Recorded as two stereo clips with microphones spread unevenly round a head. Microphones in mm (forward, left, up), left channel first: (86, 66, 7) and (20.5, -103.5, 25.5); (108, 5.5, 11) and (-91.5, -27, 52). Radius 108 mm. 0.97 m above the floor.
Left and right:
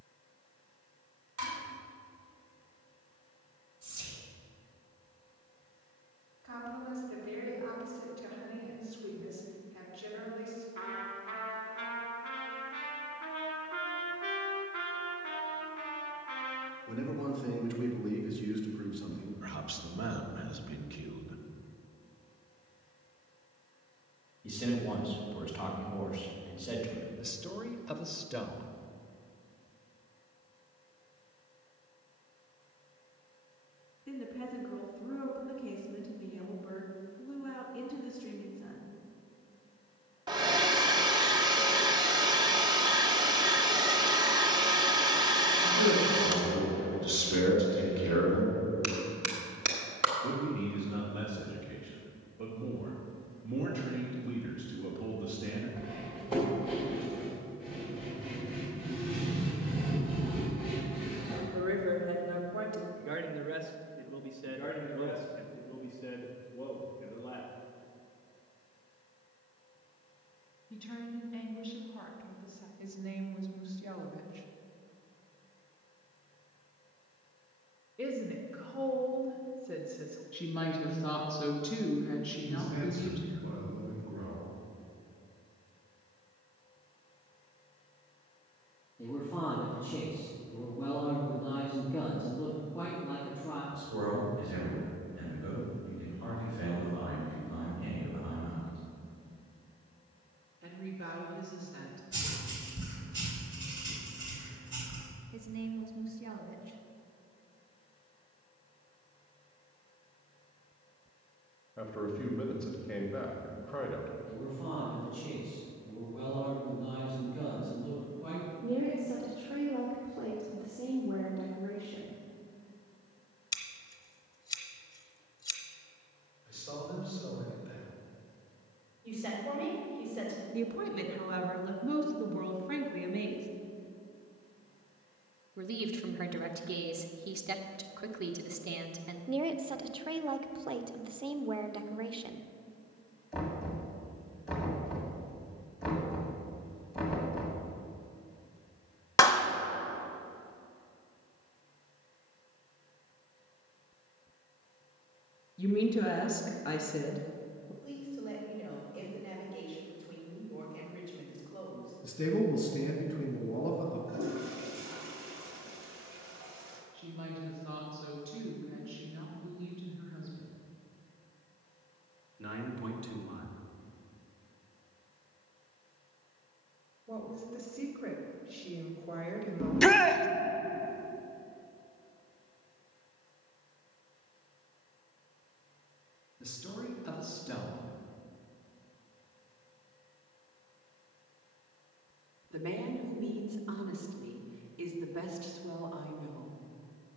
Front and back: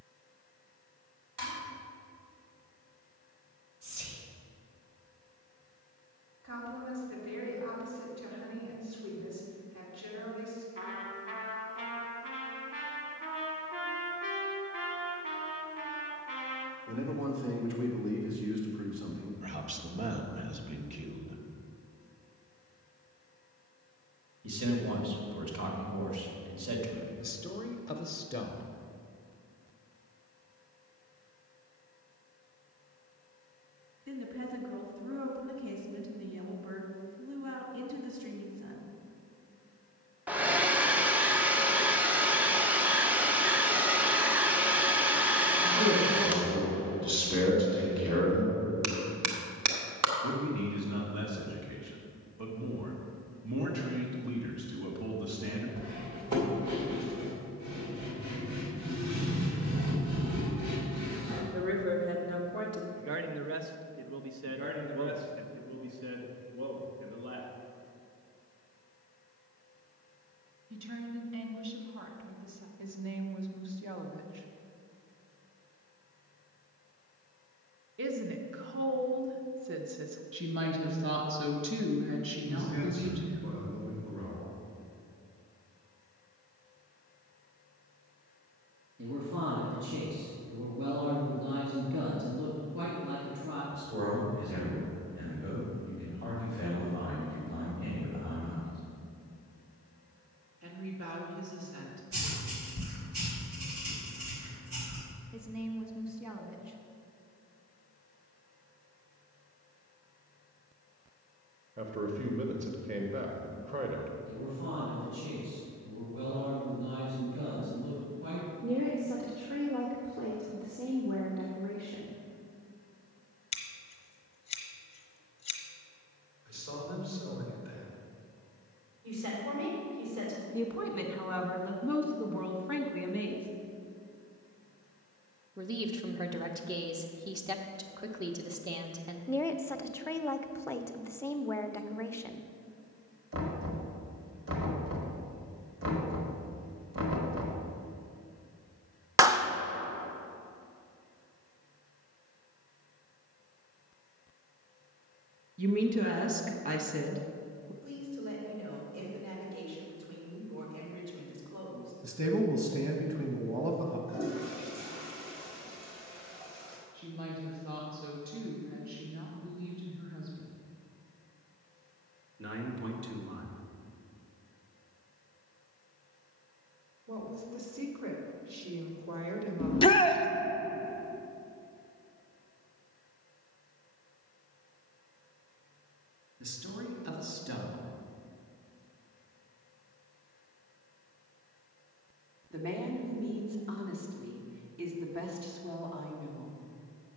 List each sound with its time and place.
1.4 s dishes clattering: 130° right, 3 m
3.8 s whispering: 145° right, 3 m
6.4 s a woman speaking: 135° right, 2.5 m
10.8 s a trumpet: 125° right, 1.5 m
16.9 s a man speaking: 145° right, 2 m
19.4 s a man speaking: 110° right, 1.0 m
24.4 s a man speaking: 165° left, 1.9 m
27.2 s a man speaking: 15° right, 0.8 m
34.1 s a woman speaking: 155° left, 1.9 m
40.3 s a hair dryer: 70° right, 0.5 m
45.6 s a man speaking: 105° right, 3.5 m
48.8 s a clap: 170° right, 1.0 m
50.2 s a man speaking: 165° right, 1.4 m
55.8 s cutlery clinking: straight behind, 2.5 m
61.5 s a woman speaking: 130° right, 1.9 m
63.0 s a man speaking: 150° right, 0.8 m
64.5 s a man speaking: 145° left, 1.6 m
70.7 s a woman speaking: 155° left, 1.5 m
72.8 s a woman speaking: 140° right, 1.2 m
78.0 s a woman speaking: 165° left, 0.7 m
80.3 s a woman speaking: 155° left, 1.6 m
82.4 s a man speaking: 135° right, 2.5 m
89.0 s a man speaking: 150° left, 2 m
93.7 s a man speaking: 130° right, 3.5 m
100.6 s a woman speaking: 150° right, 2.5 m
102.1 s writing: 155° right, 3 m
105.3 s a woman speaking: 80° right, 1.4 m
111.8 s a man speaking: 145° left, 0.9 m
114.2 s a man speaking: 165° left, 3 m
118.6 s a woman speaking: 145° right, 1.5 m
123.5 s scissors: 20° left, 0.9 m
126.5 s a man speaking: straight behind, 3.5 m
129.0 s a woman speaking: 175° right, 3.5 m
130.5 s a woman speaking: 85° right, 1.6 m
135.6 s a woman speaking: 95° right, 0.8 m
139.3 s a woman speaking: 50° right, 0.6 m
143.3 s knocking: 160° left, 1.5 m
149.2 s a clap: 110° left, 0.5 m
155.6 s a woman speaking: 135° left, 1.1 m
157.8 s a woman speaking: straight behind, 3 m
162.0 s a man speaking: 135° left, 1.0 m
164.1 s a toilet flushing: 110° right, 3 m
166.9 s a woman speaking: 120° right, 1.5 m
172.4 s a man speaking: 135° right, 1.6 m
177.1 s a woman speaking: straight behind, 1.8 m
179.6 s a shout: 10° right, 0.7 m
186.4 s a man speaking: 155° left, 1.8 m
192.5 s a woman speaking: 125° right, 1.8 m